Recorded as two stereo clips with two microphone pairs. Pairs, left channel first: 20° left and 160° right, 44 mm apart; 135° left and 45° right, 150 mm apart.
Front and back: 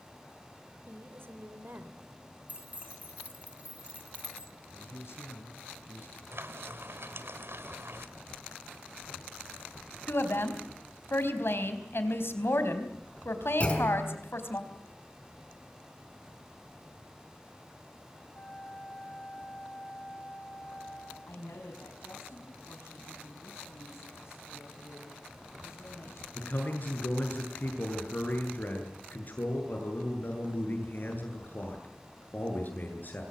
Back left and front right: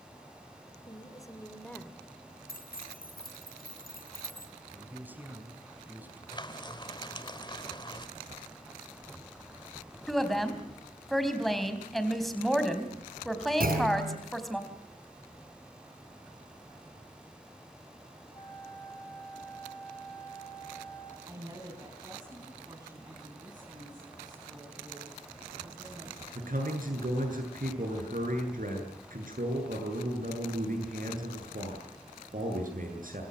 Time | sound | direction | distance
0.9 | a woman speaking | 170° right | 3 m
2.5 | keys jangling | 145° left | 8.5 m
4.7 | a man speaking | 30° left | 5.5 m
6.3 | frying | 170° right | 1.3 m
10.1 | a woman speaking | 45° left | 4 m
13.6 | a clunk | 40° right | 5.5 m
18.3 | a flute | 70° left | 10 m
21.3 | a woman speaking | 15° left | 4.5 m
26.4 | a man speaking | 25° right | 9 m